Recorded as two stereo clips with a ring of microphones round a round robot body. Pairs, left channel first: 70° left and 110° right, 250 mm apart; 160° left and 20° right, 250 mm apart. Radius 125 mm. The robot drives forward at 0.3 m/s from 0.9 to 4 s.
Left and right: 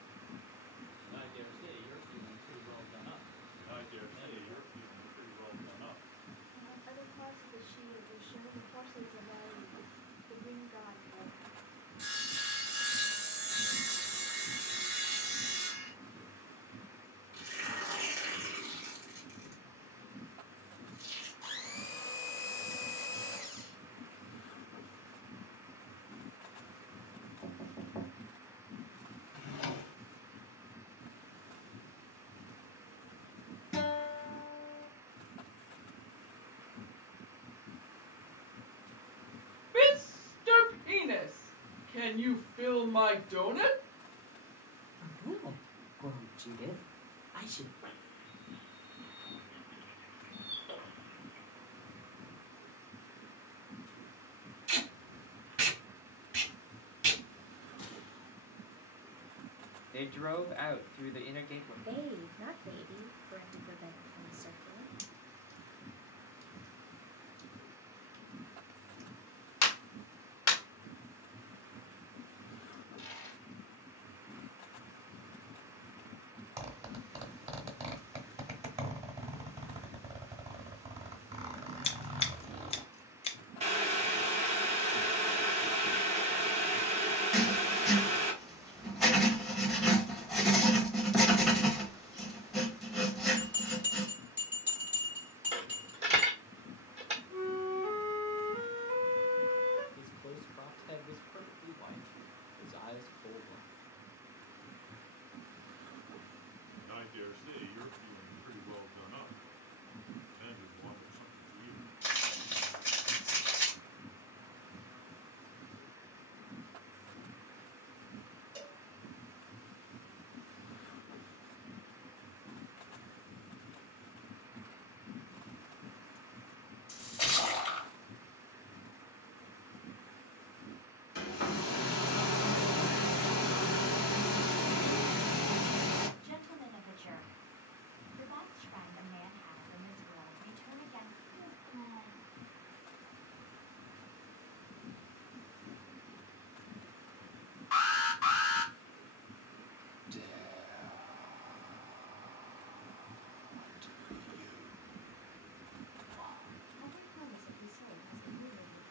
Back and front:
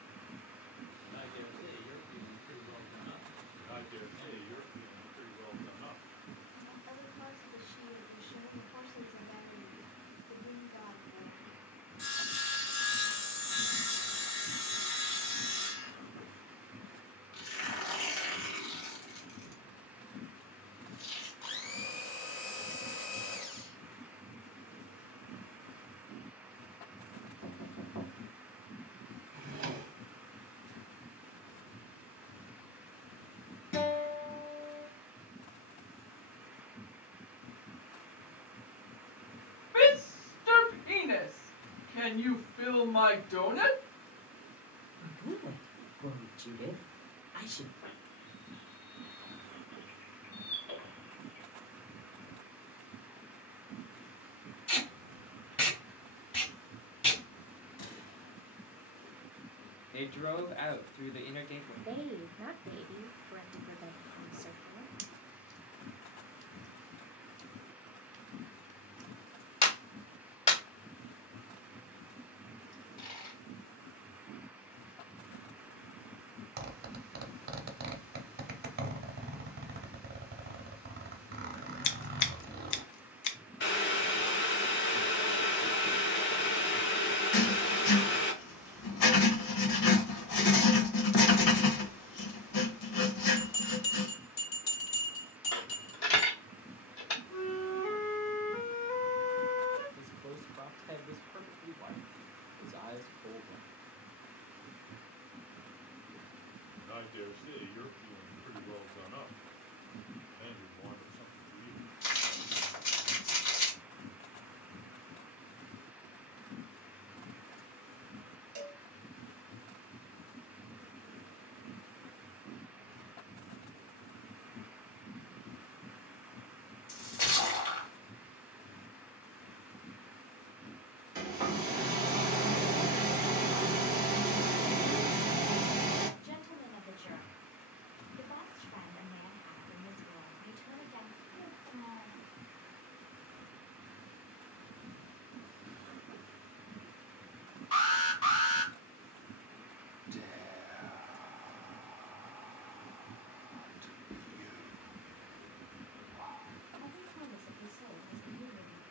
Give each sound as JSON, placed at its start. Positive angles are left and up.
{"t": 1.0, "sound": "a man speaking", "azimuth_deg": -170, "distance_m": 1.1}
{"t": 3.6, "sound": "a man speaking", "azimuth_deg": -135, "distance_m": 1.3}
{"t": 6.5, "sound": "a woman speaking", "azimuth_deg": 150, "distance_m": 1.4}
{"t": 12.0, "sound": "sawing", "azimuth_deg": -160, "distance_m": 1.0}
{"t": 17.3, "sound": "tearing paper", "azimuth_deg": 170, "distance_m": 1.4}
{"t": 21.4, "sound": "a blender", "azimuth_deg": 145, "distance_m": 1.0}
{"t": 27.2, "sound": "knocking", "azimuth_deg": 155, "distance_m": 1.9}
{"t": 29.3, "sound": "a drawer", "azimuth_deg": 35, "distance_m": 0.6}
{"t": 33.7, "sound": "a guitar", "azimuth_deg": 155, "distance_m": 2.5}
{"t": 39.7, "sound": "a shout", "azimuth_deg": 180, "distance_m": 1.8}
{"t": 45.0, "sound": "a woman speaking", "azimuth_deg": 175, "distance_m": 1.4}
{"t": 47.8, "sound": "a squeak", "azimuth_deg": 160, "distance_m": 2.0}
{"t": 54.7, "sound": "tape being pulled", "azimuth_deg": -140, "distance_m": 1.3}
{"t": 57.8, "sound": "a gunshot", "azimuth_deg": 135, "distance_m": 1.8}
{"t": 59.9, "sound": "a man speaking", "azimuth_deg": 140, "distance_m": 0.7}
{"t": 61.9, "sound": "a woman speaking", "azimuth_deg": -105, "distance_m": 0.7}
{"t": 65.0, "sound": "a pop", "azimuth_deg": -40, "distance_m": 0.9}
{"t": 69.6, "sound": "a clap", "azimuth_deg": 95, "distance_m": 1.3}
{"t": 72.7, "sound": "a dropped coin", "azimuth_deg": 150, "distance_m": 1.9}
{"t": 76.6, "sound": "a zipper", "azimuth_deg": -55, "distance_m": 1.0}
{"t": 81.8, "sound": "scissors", "azimuth_deg": 135, "distance_m": 0.6}
{"t": 83.6, "sound": "boiling", "azimuth_deg": -170, "distance_m": 1.1}
{"t": 87.3, "sound": "writing", "azimuth_deg": 155, "distance_m": 1.1}
{"t": 93.4, "sound": "a bell", "azimuth_deg": 165, "distance_m": 1.5}
{"t": 95.5, "sound": "a dropped coin", "azimuth_deg": 180, "distance_m": 1.9}
{"t": 97.3, "sound": "a flute", "azimuth_deg": -150, "distance_m": 1.4}
{"t": 100.0, "sound": "a man speaking", "azimuth_deg": 35, "distance_m": 0.7}
{"t": 106.8, "sound": "a man speaking", "azimuth_deg": -135, "distance_m": 1.0}
{"t": 112.0, "sound": "crumpling", "azimuth_deg": 150, "distance_m": 1.9}
{"t": 118.5, "sound": "a cowbell", "azimuth_deg": -55, "distance_m": 0.8}
{"t": 126.9, "sound": "a splash", "azimuth_deg": 135, "distance_m": 1.4}
{"t": 131.2, "sound": "a hair dryer", "azimuth_deg": 45, "distance_m": 1.1}
{"t": 136.2, "sound": "a woman speaking", "azimuth_deg": -155, "distance_m": 1.7}
{"t": 141.3, "sound": "a child speaking", "azimuth_deg": -130, "distance_m": 1.2}
{"t": 147.7, "sound": "an alarm", "azimuth_deg": 90, "distance_m": 1.2}
{"t": 150.1, "sound": "whispering", "azimuth_deg": -90, "distance_m": 0.6}
{"t": 156.8, "sound": "a woman speaking", "azimuth_deg": 60, "distance_m": 1.3}